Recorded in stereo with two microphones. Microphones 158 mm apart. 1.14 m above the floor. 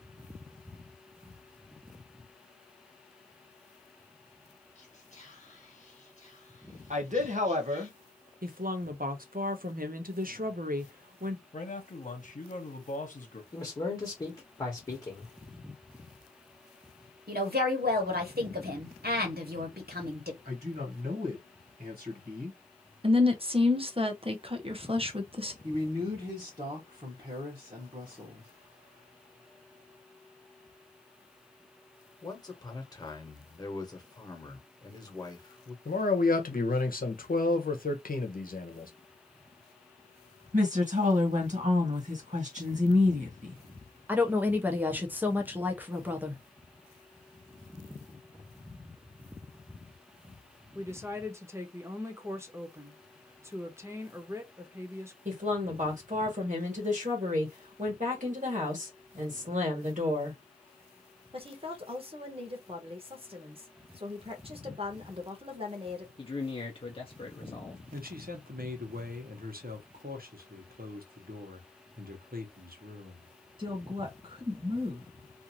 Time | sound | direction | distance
4.8 | whispering | 50° left (ahead or behind) | 1.3 m
6.9 | a man speaking | 50° right (ahead or behind) | 0.9 m
8.4 | a woman speaking | 65° right (ahead or behind) | 0.6 m
11.5 | a man speaking | 55° left (ahead or behind) | 1.0 m
13.5 | a man speaking | 30° left (ahead or behind) | 1.0 m
17.3 | a woman speaking | 75° right (ahead or behind) | 1.2 m
20.4 | a man speaking | 65° right (ahead or behind) | 1.4 m
23.0 | a woman speaking | 35° right (ahead or behind) | 0.6 m
25.6 | a man speaking | 40° right (ahead or behind) | 1.0 m
32.2 | a man speaking | 25° left (ahead or behind) | 1.0 m
35.9 | a man speaking | 65° left (ahead or behind) | 0.8 m
40.5 | a woman speaking | 60° right (ahead or behind) | 1.5 m
44.1 | a woman speaking | 10° right (ahead or behind) | 0.6 m
50.8 | a woman speaking | 15° right (ahead or behind) | 0.8 m
55.2 | a woman speaking | 55° right (ahead or behind) | 1.2 m
61.3 | a woman speaking | 35° right (ahead or behind) | 0.9 m
66.2 | a man speaking | 35° left (ahead or behind) | 0.7 m
67.9 | a man speaking | 70° right (ahead or behind) | 1.0 m
73.6 | a woman speaking | 30° right (ahead or behind) | 1.6 m